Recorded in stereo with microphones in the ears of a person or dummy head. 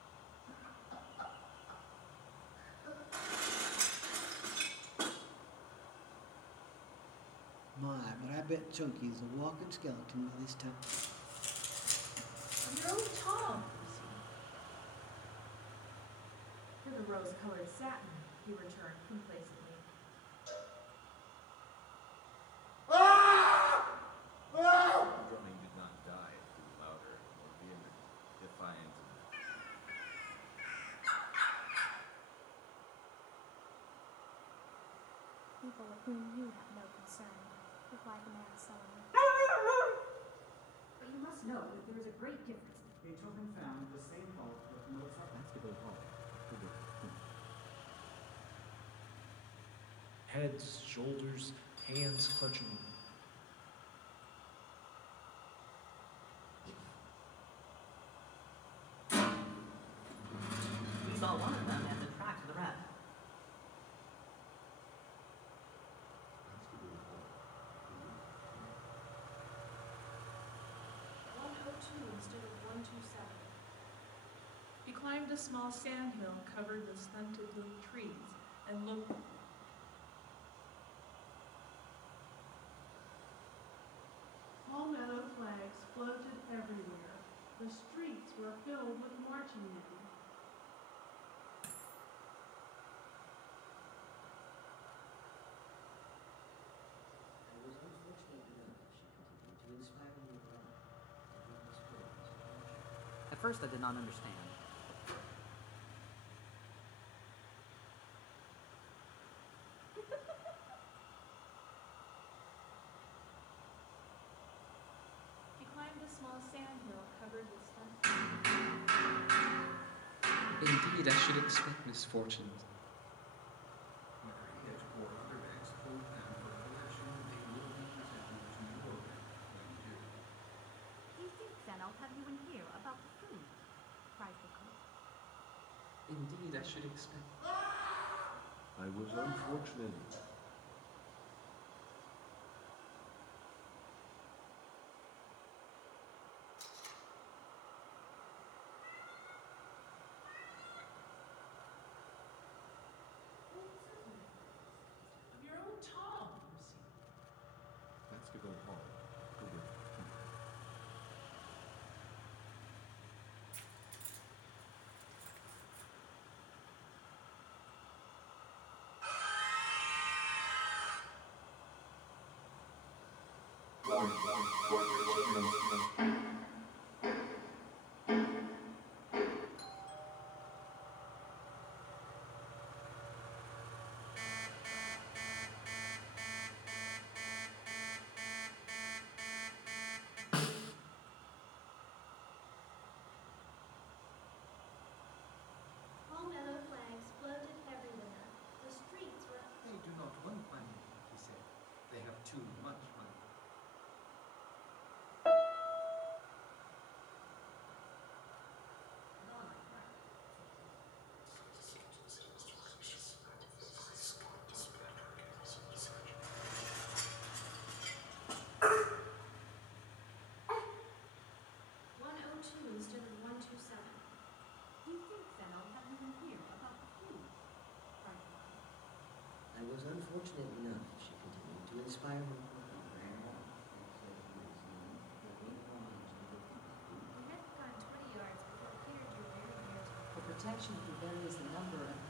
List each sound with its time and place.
0.5 s laughter: 50° left (ahead or behind), 4.5 m; by 3.0 s 75° left (ahead or behind), 4.5 m
3.1 s dishes clattering: 15° right (ahead or behind), 2.5 m
7.8 s a man speaking: 45° right (ahead or behind), 0.6 m
10.8 s crumpling: 65° left (ahead or behind), 3.5 m
12.6 s a woman speaking: centre (ahead or behind), 3 m
16.9 s a woman speaking: 60° right (ahead or behind), 1.2 m
20.5 s a cowbell: 45° left (ahead or behind), 7.5 m
22.9 s a scream: 15° left (ahead or behind), 6.5 m
25.2 s a man speaking: 35° left (ahead or behind), 1.0 m
29.3 s a bird: 70° left (ahead or behind), 1.7 m
35.6 s a woman speaking: 15° right (ahead or behind), 0.7 m
39.1 s a dog barking: 10° left (ahead or behind), 1.4 m
41.0 s a woman speaking: 35° left (ahead or behind), 5 m
43.0 s a man speaking: 70° left (ahead or behind), 3 m
45.3 s a man speaking: 30° right (ahead or behind), 0.6 m
50.3 s a man speaking: 65° right (ahead or behind), 1.0 m
51.8 s a bell: 10° left (ahead or behind), 3 m
56.6 s breathing: 40° left (ahead or behind), 5.5 m
59.1 s a rattle: 15° left (ahead or behind), 1.2 m
61.0 s a man speaking: 15° right (ahead or behind), 2.5 m
66.5 s a man speaking: 5° right (ahead or behind), 4.5 m
71.3 s a woman speaking: 40° right (ahead or behind), 2.5 m
74.9 s a woman speaking: 70° right (ahead or behind), 1.4 m
79.1 s tapping: 35° left (ahead or behind), 0.9 m
84.7 s a woman speaking: 75° left (ahead or behind), 1.3 m
91.6 s a dropped coin: 25° right (ahead or behind), 1.1 m
97.5 s a man speaking: 60° left (ahead or behind), 6 m
103.3 s a man speaking: 20° left (ahead or behind), 0.5 m
105.0 s a microwave: 65° left (ahead or behind), 1.5 m
110.0 s a giggle: centre (ahead or behind), 1.0 m
115.6 s a woman speaking: 5° right (ahead or behind), 1.7 m
118.0 s hammering: 50° right (ahead or behind), 2.0 m
120.6 s a man speaking: 55° right (ahead or behind), 0.7 m
124.2 s a man speaking: 60° left (ahead or behind), 3 m
131.2 s a woman speaking: 15° right (ahead or behind), 0.9 m
136.1 s a man speaking: 25° right (ahead or behind), 2.5 m
137.4 s a scream: 80° left, 7 m
138.8 s a man speaking: 10° left (ahead or behind), 1.0 m
140.1 s a cowbell: 60° left (ahead or behind), 6.5 m
146.6 s tape being pulled: 45° left (ahead or behind), 3 m
148.8 s a cat meowing: 35° left (ahead or behind), 2.5 m
153.5 s a woman speaking: 50° left (ahead or behind), 4 m
155.3 s a woman speaking: 50° left (ahead or behind), 4 m
158.1 s a man speaking: 40° left (ahead or behind), 0.7 m
163.5 s keys jangling: 35° right (ahead or behind), 0.6 m
169.0 s a scream: 15° right (ahead or behind), 2.0 m
173.8 s an alarm: 20° right (ahead or behind), 1.0 m
176.0 s ticking: 25° left (ahead or behind), 0.9 m
179.6 s a doorbell: 65° left (ahead or behind), 6.5 m
184.2 s an alarm clock: 5° right (ahead or behind), 3 m
190.3 s a snare drum: 25° left (ahead or behind), 0.5 m
196.1 s a woman speaking: 25° right (ahead or behind), 4 m
199.6 s a man speaking: 75° left (ahead or behind), 1.5 m
205.2 s a piano: 5° left (ahead or behind), 1.0 m
209.2 s a woman speaking: 65° left (ahead or behind), 6 m
211.3 s whispering: 50° left (ahead or behind), 2 m
216.2 s dishes clattering: 15° left (ahead or behind), 1.9 m
218.6 s a baby crying: 10° left (ahead or behind), 4 m
222.0 s a woman speaking: 65° left (ahead or behind), 5.5 m
224.8 s a woman speaking: 40° right (ahead or behind), 1.2 m
229.5 s a man speaking: 50° right (ahead or behind), 1.6 m
232.5 s a man speaking: 75° left (ahead or behind), 6.5 m
237.2 s a woman speaking: 65° right (ahead or behind), 1.3 m
240.1 s a woman speaking: centre (ahead or behind), 4 m